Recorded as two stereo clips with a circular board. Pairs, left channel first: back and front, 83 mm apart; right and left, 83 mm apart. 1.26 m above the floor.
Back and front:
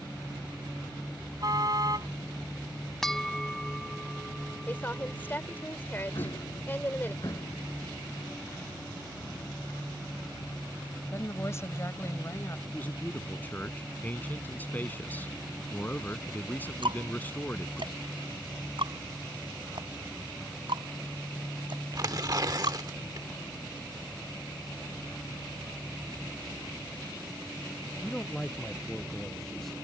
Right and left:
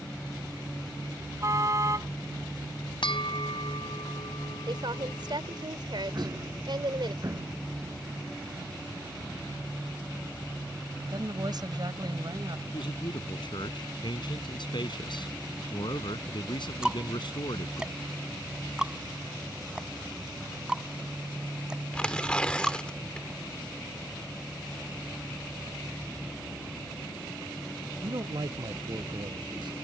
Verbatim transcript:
They saw him step into his carriage, and in a minute... Then the voice of Jacqueline rang out. It was a beautiful church, ancient and spacious. Moreover, it had recently been restored as... You don't like my poor girls.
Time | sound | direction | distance
1.4 | a car horn | 40° left | ?
3.0 | a bell | 95° right | ?
4.7 | a woman speaking | 115° left | ?
6.1 | an explosion | 135° left | ?
11.1 | a woman speaking | 125° left | ?
12.7 | a man speaking | 110° right | ?
16.8 | ticking | 10° left | ?
21.9 | tearing paper | 15° right | ?
28.0 | a man speaking | 95° left | ?